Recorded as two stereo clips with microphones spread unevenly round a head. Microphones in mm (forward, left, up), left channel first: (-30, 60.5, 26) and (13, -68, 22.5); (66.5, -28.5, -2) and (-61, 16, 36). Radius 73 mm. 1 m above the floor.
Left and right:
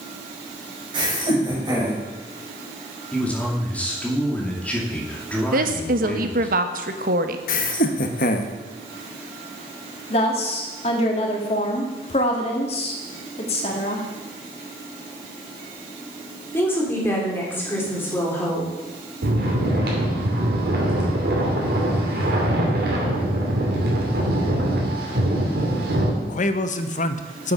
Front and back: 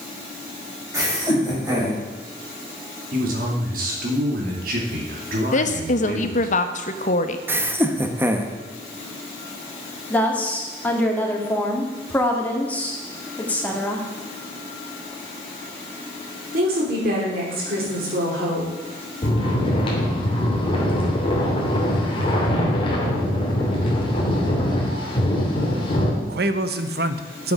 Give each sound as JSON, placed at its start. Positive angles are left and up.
{"t": 0.9, "sound": "laughter", "azimuth_deg": -130, "distance_m": 6.0}
{"t": 3.1, "sound": "a man speaking", "azimuth_deg": -170, "distance_m": 2.5}
{"t": 5.5, "sound": "a woman speaking", "azimuth_deg": -45, "distance_m": 0.9}
{"t": 7.5, "sound": "laughter", "azimuth_deg": 80, "distance_m": 1.0}
{"t": 10.1, "sound": "a woman speaking", "azimuth_deg": 60, "distance_m": 1.8}
{"t": 16.5, "sound": "a woman speaking", "azimuth_deg": -175, "distance_m": 3.5}
{"t": 19.2, "sound": "snoring", "azimuth_deg": -75, "distance_m": 2.5}
{"t": 26.2, "sound": "a man speaking", "azimuth_deg": 140, "distance_m": 0.7}